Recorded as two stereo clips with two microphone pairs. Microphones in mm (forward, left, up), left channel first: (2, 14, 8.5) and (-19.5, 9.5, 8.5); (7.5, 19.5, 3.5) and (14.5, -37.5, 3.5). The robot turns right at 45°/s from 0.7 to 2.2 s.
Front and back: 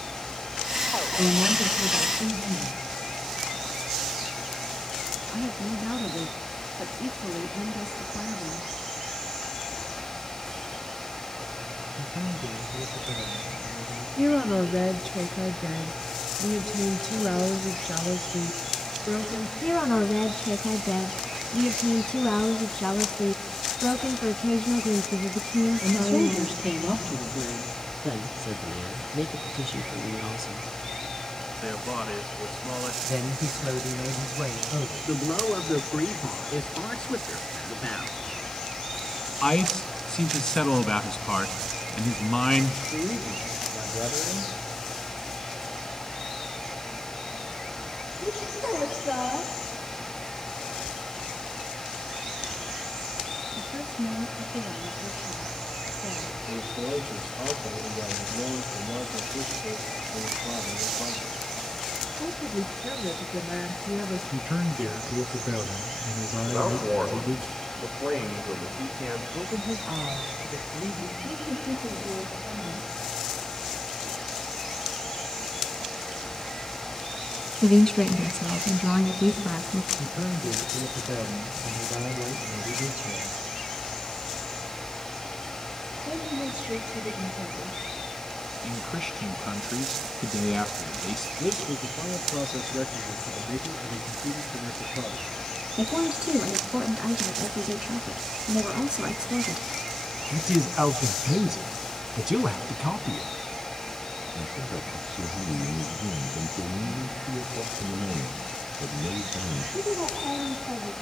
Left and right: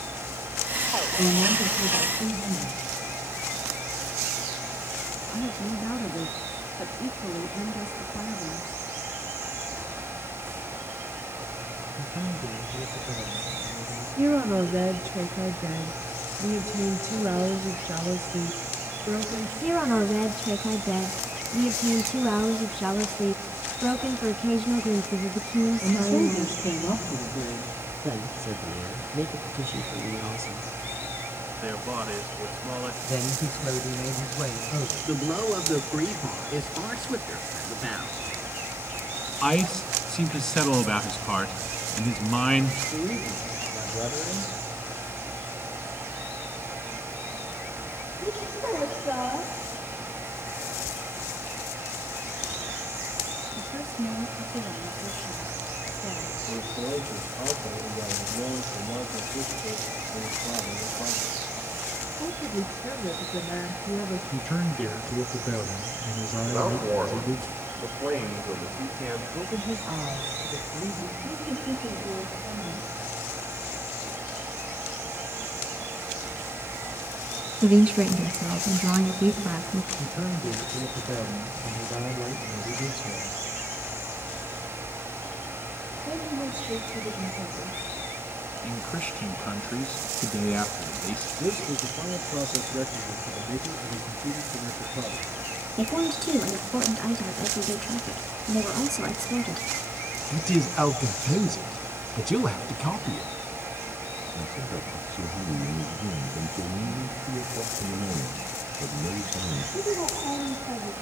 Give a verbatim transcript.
want to take out two hundred. I have no doubt of it, but equally unjustifiable. Here on a red Troika bed, we obtained two hours of shallow sleep. Broken. Here on our red Troika bed, we obtained two hours of shallow sleep, broken for occasional glimpses of the keen and the soldiers came up to the bed. Then, said the mayor, make a petition for renouncing their bodies were smaller. Then he slowly made his way over. The blow of the free fall is far swifter than the bow. Ice seemed to settle about his heart, and his mind. My brethren. Which is first, sir? The first man of the line was shot. The installations also invited Lord to Martha Bishop and his father was Martha. Possibly curious of the man whoever. He turned there to look about him, and his eyes warmed. The flames of the pecan opened his eyes to the freezing world. Levine straightened himself and drawing a deep breath. He turned there to look about him, and his eye lightened with his head. Then he went straight to the intendant. In Christian countries, the day after the base. This was the final process requisite for the making of a completed commercial product. They formed too an important item of everyday traffic, and they were also exported. It is our proposal, but you'll have to copy it.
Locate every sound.
1.2 s a woman speaking: 140° left, 3.5 m; by 2.8 s 175° right, 3.5 m
5.3 s a woman speaking: 95° left, 1.9 m
12.0 s a man speaking: 60° right, 1.7 m
14.2 s a woman speaking: 75° right, 3 m
19.6 s a woman speaking: straight ahead, 1.2 m
25.8 s a woman speaking: 125° left, 4 m
28.0 s a man speaking: 90° right, 2.5 m
31.6 s a man speaking: 45° right, 2.0 m
33.0 s a man speaking: 135° left, 1.8 m
35.1 s a man speaking: 5° right, 1.6 m
39.4 s a man speaking: 25° left, 1.3 m
42.9 s a man speaking: 160° right, 3.5 m
48.2 s a woman speaking: 150° right, 9 m
53.6 s a woman speaking: 175° right, 3.5 m
56.5 s a man speaking: 140° left, 4.5 m
62.2 s a woman speaking: 135° left, 2 m
64.3 s a man speaking: 175° left, 2 m
66.5 s a man speaking: 145° right, 10 m
69.3 s a woman speaking: 125° right, 5.5 m
71.2 s a woman speaking: straight behind, 8 m
77.6 s a woman speaking: 40° right, 1.9 m
80.0 s a man speaking: 165° right, 6 m
86.0 s a woman speaking: 150° right, 5.5 m
88.6 s a man speaking: 70° left, 1.3 m
91.4 s a man speaking: 100° right, 2.5 m
95.8 s a woman speaking: straight behind, 1.8 m
100.3 s a man speaking: 170° left, 1.2 m
104.3 s a man speaking: 90° right, 2.5 m
109.7 s a woman speaking: 145° left, 5.5 m